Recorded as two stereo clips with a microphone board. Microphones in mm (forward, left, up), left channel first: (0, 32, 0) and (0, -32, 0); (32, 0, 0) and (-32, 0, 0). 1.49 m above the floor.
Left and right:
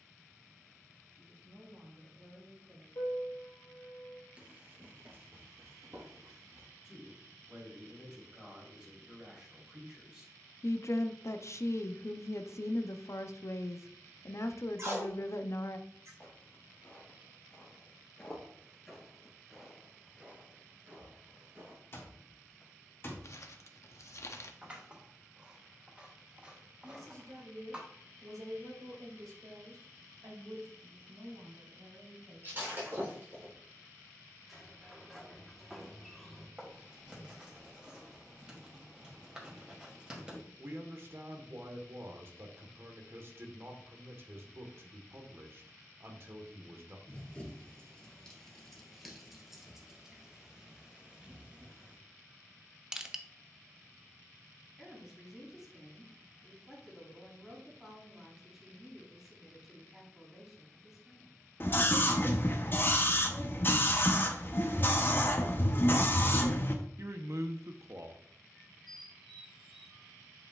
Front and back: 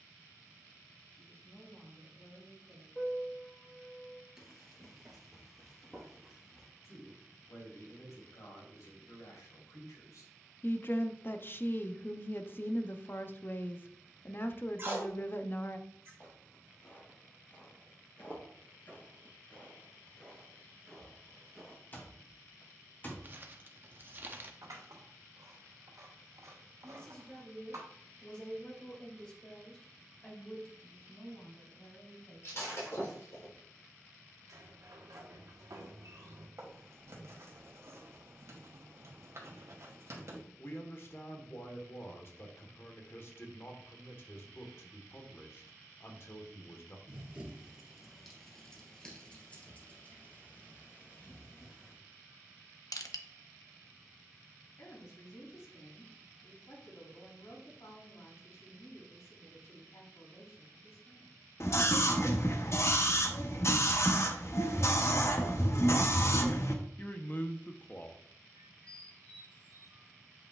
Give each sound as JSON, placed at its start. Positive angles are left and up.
{"t": 1.1, "sound": "a woman speaking", "azimuth_deg": -65, "distance_m": 4.0}
{"t": 3.0, "sound": "a piano", "azimuth_deg": 80, "distance_m": 2.5}
{"t": 4.4, "sound": "running footsteps", "azimuth_deg": -110, "distance_m": 1.5}
{"t": 6.8, "sound": "a man speaking", "azimuth_deg": -15, "distance_m": 3.0}
{"t": 10.6, "sound": "a woman speaking", "azimuth_deg": 50, "distance_m": 0.5}
{"t": 14.8, "sound": "tape being pulled", "azimuth_deg": -130, "distance_m": 2.5}
{"t": 16.2, "sound": "footsteps", "azimuth_deg": 40, "distance_m": 2.5}
{"t": 21.9, "sound": "an alarm clock", "azimuth_deg": 50, "distance_m": 1.6}
{"t": 23.2, "sound": "crumpling", "azimuth_deg": 125, "distance_m": 0.8}
{"t": 24.6, "sound": "scissors", "azimuth_deg": -165, "distance_m": 2.5}
{"t": 26.8, "sound": "a woman speaking", "azimuth_deg": -75, "distance_m": 2.0}
{"t": 30.8, "sound": "a woman speaking", "azimuth_deg": -80, "distance_m": 4.0}
{"t": 32.4, "sound": "breaking glass", "azimuth_deg": -40, "distance_m": 3.5}
{"t": 34.5, "sound": "a sliding door", "azimuth_deg": 180, "distance_m": 1.3}
{"t": 36.6, "sound": "writing", "azimuth_deg": -165, "distance_m": 2.0}
{"t": 40.6, "sound": "a man speaking", "azimuth_deg": -45, "distance_m": 1.3}
{"t": 47.1, "sound": "running footsteps", "azimuth_deg": 130, "distance_m": 1.6}
{"t": 52.9, "sound": "crushing", "azimuth_deg": -15, "distance_m": 0.6}
{"t": 54.8, "sound": "a woman speaking", "azimuth_deg": -5, "distance_m": 3.0}
{"t": 61.6, "sound": "a scream", "azimuth_deg": 35, "distance_m": 0.8}
{"t": 67.0, "sound": "a man speaking", "azimuth_deg": -60, "distance_m": 0.8}
{"t": 68.5, "sound": "a squeak", "azimuth_deg": 180, "distance_m": 0.8}